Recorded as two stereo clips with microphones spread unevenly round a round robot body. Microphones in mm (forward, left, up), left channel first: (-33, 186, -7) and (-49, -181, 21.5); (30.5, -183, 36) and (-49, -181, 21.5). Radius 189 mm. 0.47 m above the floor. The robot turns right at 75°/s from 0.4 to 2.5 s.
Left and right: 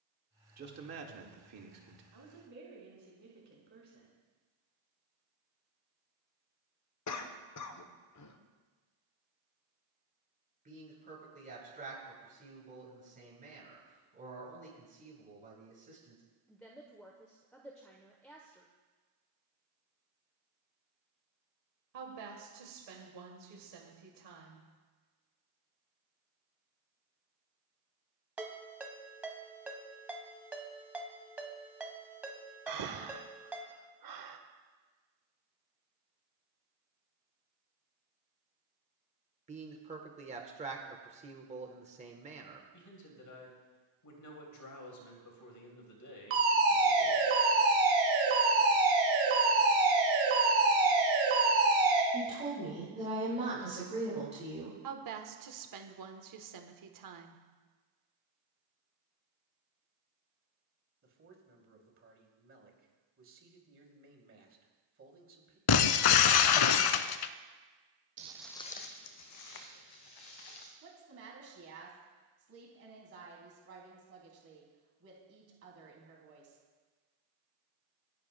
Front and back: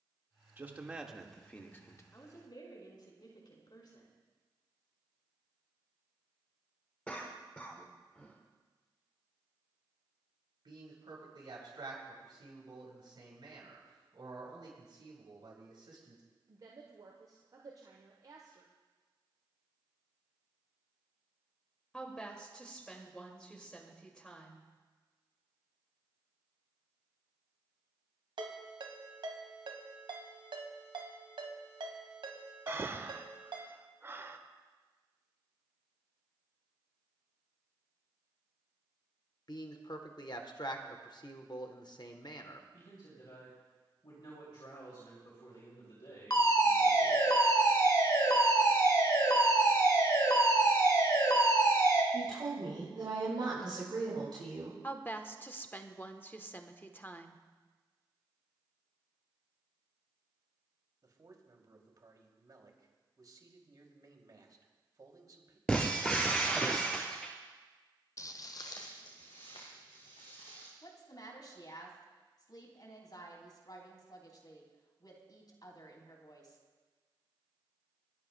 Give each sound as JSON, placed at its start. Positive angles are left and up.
{"t": 0.6, "sound": "a man speaking", "azimuth_deg": -150, "distance_m": 1.6}
{"t": 2.1, "sound": "a woman speaking", "azimuth_deg": -60, "distance_m": 4.5}
{"t": 7.1, "sound": "a cough", "azimuth_deg": 85, "distance_m": 1.1}
{"t": 10.7, "sound": "a man speaking", "azimuth_deg": -160, "distance_m": 7.5}
{"t": 16.5, "sound": "a woman speaking", "azimuth_deg": 170, "distance_m": 1.2}
{"t": 21.9, "sound": "a woman speaking", "azimuth_deg": -80, "distance_m": 2.5}
{"t": 28.4, "sound": "a ringtone", "azimuth_deg": 180, "distance_m": 1.7}
{"t": 32.7, "sound": "breathing", "azimuth_deg": -125, "distance_m": 1.2}
{"t": 39.5, "sound": "a man speaking", "azimuth_deg": -20, "distance_m": 1.3}
{"t": 42.7, "sound": "a man speaking", "azimuth_deg": 50, "distance_m": 2.5}
{"t": 46.3, "sound": "a fire alarm", "azimuth_deg": -40, "distance_m": 3.5}
{"t": 52.1, "sound": "a woman speaking", "azimuth_deg": -165, "distance_m": 4.5}
{"t": 54.8, "sound": "a woman speaking", "azimuth_deg": -70, "distance_m": 1.3}
{"t": 61.0, "sound": "a man speaking", "azimuth_deg": -150, "distance_m": 3.0}
{"t": 65.7, "sound": "breaking glass", "azimuth_deg": 70, "distance_m": 0.5}
{"t": 68.2, "sound": "footsteps", "azimuth_deg": -30, "distance_m": 0.8}
{"t": 70.8, "sound": "a woman speaking", "azimuth_deg": -35, "distance_m": 3.0}